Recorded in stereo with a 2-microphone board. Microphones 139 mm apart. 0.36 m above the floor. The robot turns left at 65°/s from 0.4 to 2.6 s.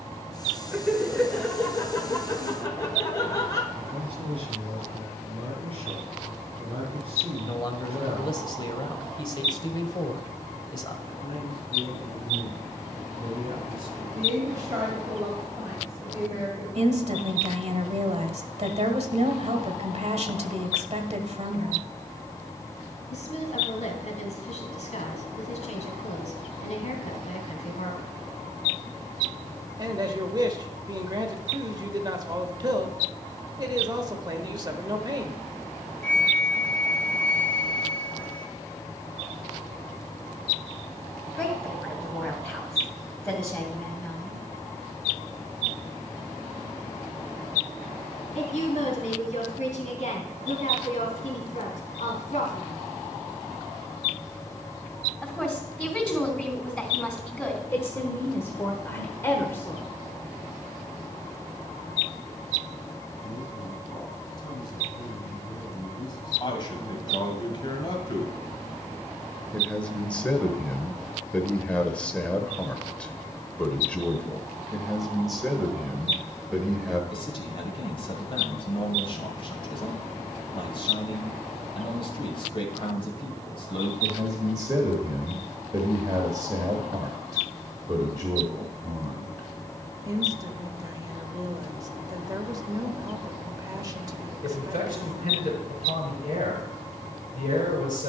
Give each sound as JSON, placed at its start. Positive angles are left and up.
{"t": 0.7, "sound": "laughter", "side_deg": -10, "distance_m": 0.9}
{"t": 3.8, "sound": "a man speaking", "side_deg": -40, "distance_m": 5.5}
{"t": 7.5, "sound": "a man speaking", "side_deg": 30, "distance_m": 1.3}
{"t": 11.1, "sound": "a man speaking", "side_deg": -35, "distance_m": 4.5}
{"t": 14.1, "sound": "a woman speaking", "side_deg": -25, "distance_m": 2.0}
{"t": 16.8, "sound": "a woman speaking", "side_deg": -50, "distance_m": 1.4}
{"t": 23.1, "sound": "a woman speaking", "side_deg": 55, "distance_m": 2.5}
{"t": 29.8, "sound": "a man speaking", "side_deg": -30, "distance_m": 1.0}
{"t": 36.0, "sound": "a flute", "side_deg": 10, "distance_m": 1.0}
{"t": 41.4, "sound": "a woman speaking", "side_deg": 10, "distance_m": 1.7}
{"t": 48.3, "sound": "a woman speaking", "side_deg": 60, "distance_m": 3.5}
{"t": 55.2, "sound": "a woman speaking", "side_deg": 10, "distance_m": 2.5}
{"t": 57.7, "sound": "a woman speaking", "side_deg": 15, "distance_m": 1.1}
{"t": 63.2, "sound": "a man speaking", "side_deg": 30, "distance_m": 3.0}
{"t": 66.4, "sound": "a man speaking", "side_deg": 35, "distance_m": 2.0}
{"t": 69.5, "sound": "a man speaking", "side_deg": 10, "distance_m": 1.0}
{"t": 74.7, "sound": "a man speaking", "side_deg": 0, "distance_m": 1.8}
{"t": 77.1, "sound": "a man speaking", "side_deg": 40, "distance_m": 2.0}
{"t": 84.0, "sound": "a man speaking", "side_deg": -30, "distance_m": 1.3}
{"t": 90.0, "sound": "a woman speaking", "side_deg": -25, "distance_m": 0.9}
{"t": 94.4, "sound": "a man speaking", "side_deg": 75, "distance_m": 4.5}